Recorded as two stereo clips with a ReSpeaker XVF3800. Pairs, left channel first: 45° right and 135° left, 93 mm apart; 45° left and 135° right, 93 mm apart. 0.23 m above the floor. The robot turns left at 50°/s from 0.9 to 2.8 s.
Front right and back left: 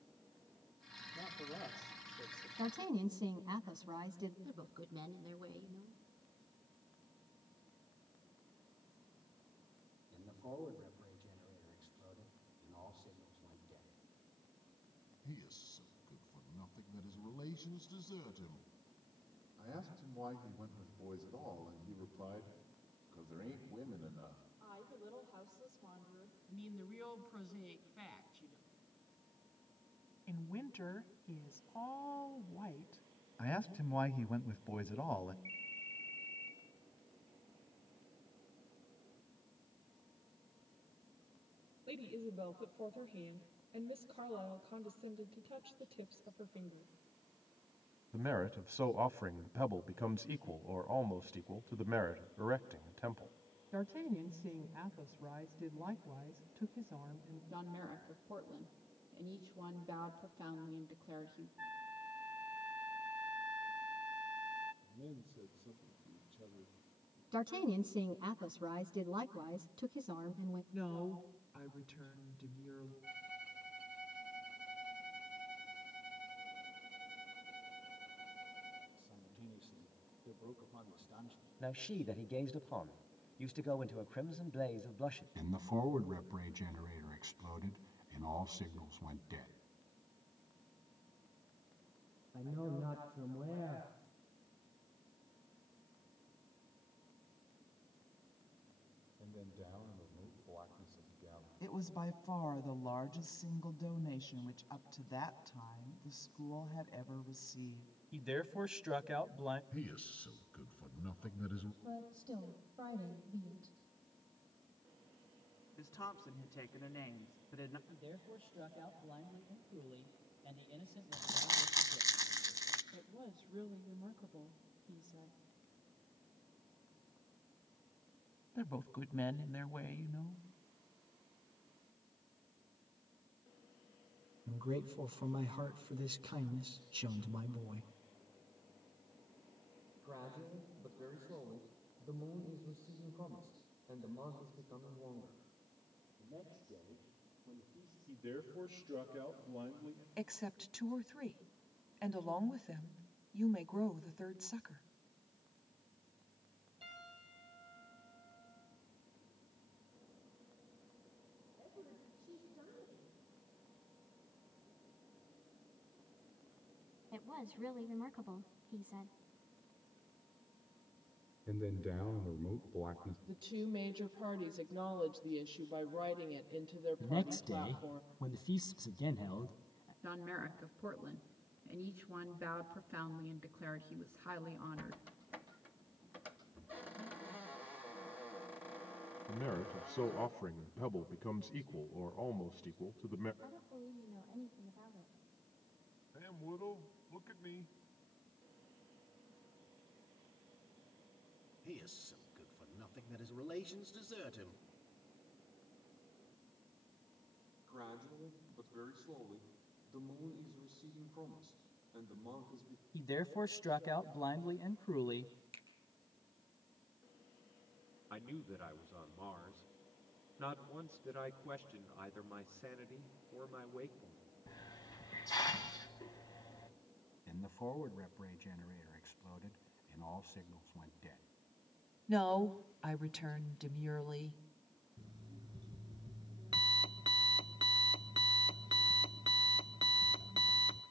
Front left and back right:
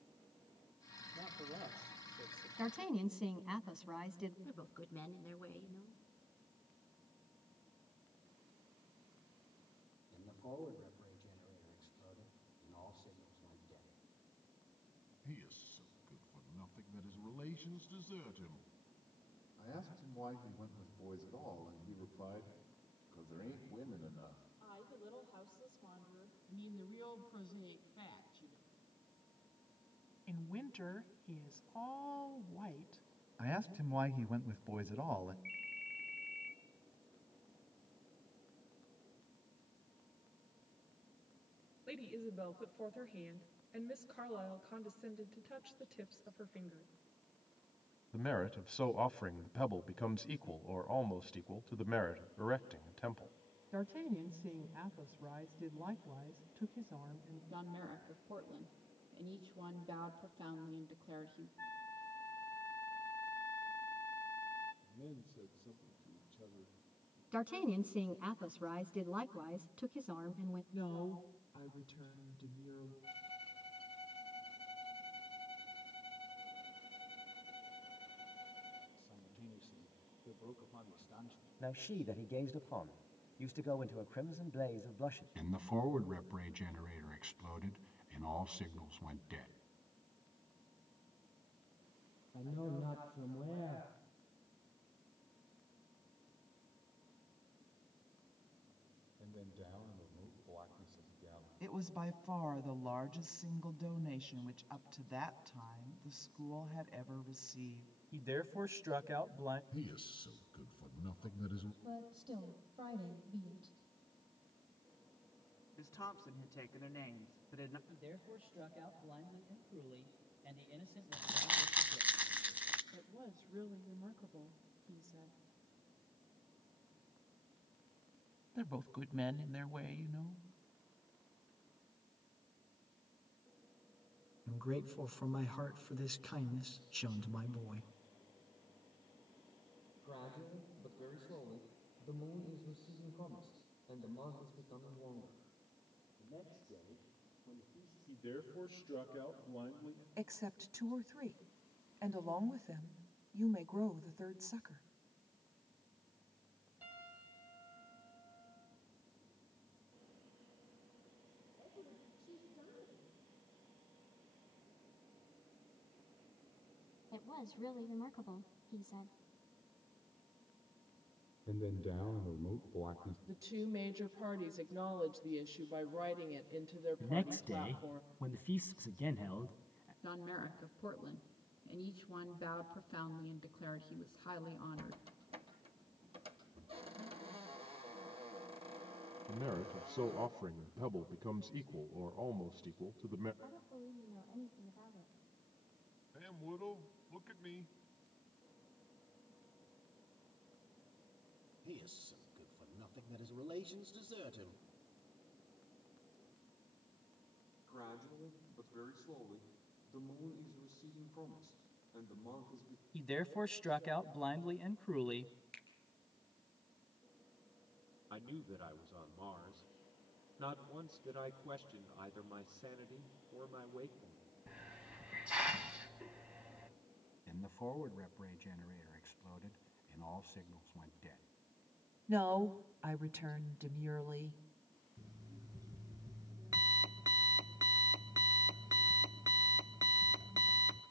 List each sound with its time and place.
1.1 s a man speaking: 100° right, 6 m; by 2.5 s 165° right, 6 m
2.6 s a woman speaking: 155° left, 1.7 m; by 4.3 s 145° left, 1.7 m
4.4 s a woman speaking: 110° left, 2 m
10.1 s a man speaking: 95° left, 8.5 m
15.2 s a man speaking: 20° right, 2 m
19.6 s a man speaking: 100° left, 8 m
24.6 s a woman speaking: 85° left, 7.5 m
26.5 s a woman speaking: 45° left, 2.5 m
30.3 s a woman speaking: 20° right, 1.0 m
33.4 s a man speaking: 95° right, 1.0 m
35.5 s a ringtone: 135° left, 2.5 m
41.9 s a woman speaking: 140° left, 5 m
48.1 s a man speaking: 115° left, 1.0 m
53.7 s a woman speaking: straight behind, 1.1 m
57.5 s a woman speaking: 175° right, 5 m
61.6 s a flute: 70° left, 1.5 m
64.8 s a man speaking: 125° left, 6 m
67.3 s a woman speaking: 150° left, 2.5 m
70.7 s a woman speaking: 50° left, 2.5 m
73.0 s a violin: 55° left, 1.9 m
79.0 s a man speaking: 120° left, 6.5 m
81.6 s a man speaking: 20° left, 1.0 m
85.3 s a man speaking: 150° left, 1.4 m
92.3 s a man speaking: 75° left, 5.5 m
99.2 s a man speaking: 175° right, 7 m
101.6 s a woman speaking: 60° right, 1.2 m
108.1 s a man speaking: 150° right, 1.0 m
109.7 s a man speaking: 40° left, 2.5 m
111.8 s a woman speaking: 175° right, 8.5 m
115.8 s a woman speaking: straight ahead, 1.8 m
117.9 s a man speaking: 150° left, 4.5 m
121.1 s crumpling: 160° left, 1.2 m
122.9 s a woman speaking: 170° left, 3.5 m
128.6 s a woman speaking: 70° right, 1.0 m
134.5 s a man speaking: 130° left, 3 m
140.0 s a man speaking: 80° left, 5.5 m
146.2 s a man speaking: 95° left, 6.5 m
148.1 s a man speaking: 90° left, 5 m
150.2 s a woman speaking: 145° right, 1.1 m
156.8 s a piano: 150° left, 8.5 m
161.6 s a woman speaking: 90° left, 10 m
167.1 s a woman speaking: 65° left, 1.7 m
171.5 s a man speaking: 60° left, 2.5 m
173.3 s a woman speaking: 170° left, 4 m
177.0 s a man speaking: 20° right, 2 m
180.0 s a woman speaking: 75° left, 2.5 m
184.8 s a squeak: 155° right, 2.5 m
189.3 s a man speaking: 120° right, 1.6 m
193.4 s a woman speaking: 110° left, 7 m
196.1 s a man speaking: 40° right, 1.1 m
201.6 s a man speaking: 140° right, 2.5 m
207.7 s a man speaking: 100° left, 8.5 m
212.9 s a man speaking: 35° right, 1.3 m
215.5 s a finger snap: 125° left, 3 m
218.1 s a man speaking: 165° right, 2.5 m
224.5 s a hiss: 60° right, 1.8 m
227.3 s a man speaking: straight ahead, 1.2 m
232.1 s a woman speaking: 145° right, 1.1 m
235.0 s an alarm clock: 170° left, 1.2 m